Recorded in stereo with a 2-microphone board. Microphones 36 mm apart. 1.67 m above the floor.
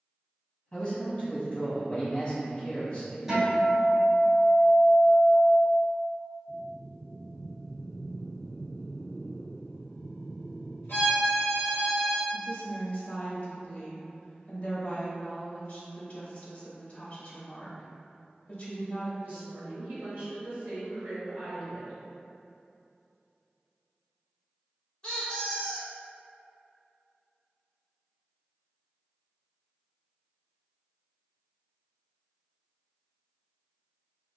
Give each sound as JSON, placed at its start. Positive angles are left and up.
{"t": 0.7, "sound": "a man speaking", "side_deg": 30, "distance_m": 0.9}
{"t": 3.3, "sound": "a guitar", "side_deg": -10, "distance_m": 0.9}
{"t": 6.5, "sound": "breathing", "side_deg": -5, "distance_m": 0.5}
{"t": 10.9, "sound": "a violin", "side_deg": 60, "distance_m": 1.1}
{"t": 12.3, "sound": "a woman speaking", "side_deg": 40, "distance_m": 0.6}
{"t": 19.2, "sound": "a woman speaking", "side_deg": -50, "distance_m": 0.7}
{"t": 25.0, "sound": "a squeak", "side_deg": 30, "distance_m": 1.0}